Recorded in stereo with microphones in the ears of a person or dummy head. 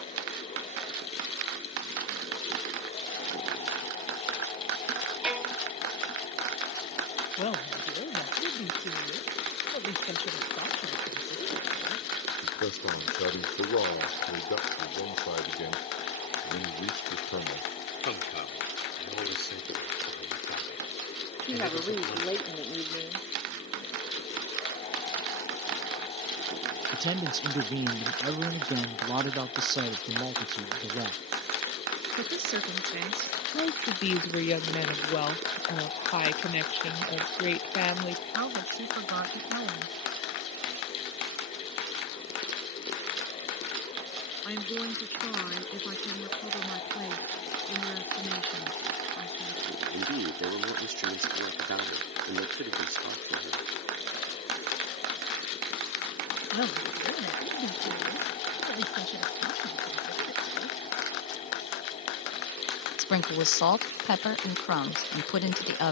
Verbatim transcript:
Well, my dear, that would be serious. At least consider stopping the consideration. Just on, shouting hurrah, they ducked to one side again, and then reached the terminal. Come, come. I always think of it for the time. You have a read late in the evening. Attendants intervened and ever and again blotted out the sight of the multitude to the left. But this circumstance, most of these were young men of wealth, of high connection, of great family. How had she forgotten Ellen? I am going to try if I can recover my place in your estimation, I said. Indeed, there were more instruments at work about her, and they could have been stopped for her. Well, that would be serious. At least I should have stopped her. Sprinkle with salt, pepper, and crumbs, and put into the oven.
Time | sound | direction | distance
5.2 | a violin | 10° right (ahead or behind) | ?
7.4 | a woman speaking | 40° left (ahead or behind) | ?
12.4 | a man speaking | 75° left (ahead or behind) | ?
18.1 | a man speaking | 50° left (ahead or behind) | ?
21.4 | a woman speaking | 15° left (ahead or behind) | ?
26.9 | a man speaking | 25° right (ahead or behind) | ?
32.2 | a woman speaking | 50° right (ahead or behind) | ?
33.5 | a woman speaking | 35° left (ahead or behind) | ?
38.3 | a woman speaking | 70° right (ahead or behind) | ?
44.4 | a woman speaking | 5° left (ahead or behind) | ?
49.9 | a man speaking | 60° right (ahead or behind) | ?
56.5 | a woman speaking | 55° left (ahead or behind) | ?
63.0 | a woman speaking | 85° left | ?